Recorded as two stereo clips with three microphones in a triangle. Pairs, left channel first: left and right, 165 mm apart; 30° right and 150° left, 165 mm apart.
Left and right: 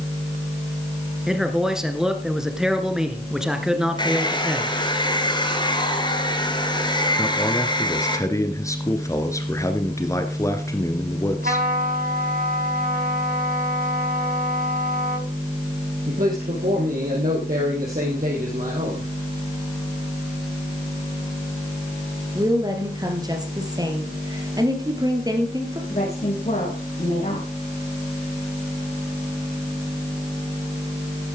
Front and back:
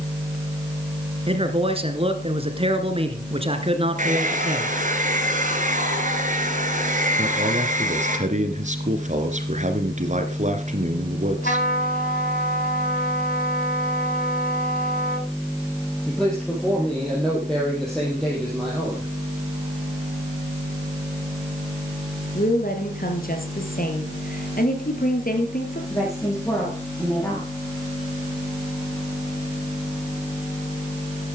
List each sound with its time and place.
1.3 s a man speaking: 175° right, 1.8 m
4.0 s a hair dryer: 145° left, 2.0 m
7.2 s a man speaking: 155° left, 1.6 m
11.4 s a trumpet: 55° right, 8.5 m
16.1 s a man speaking: 115° right, 4 m
22.4 s a woman speaking: 25° right, 3 m
25.9 s a woman speaking: 40° left, 5 m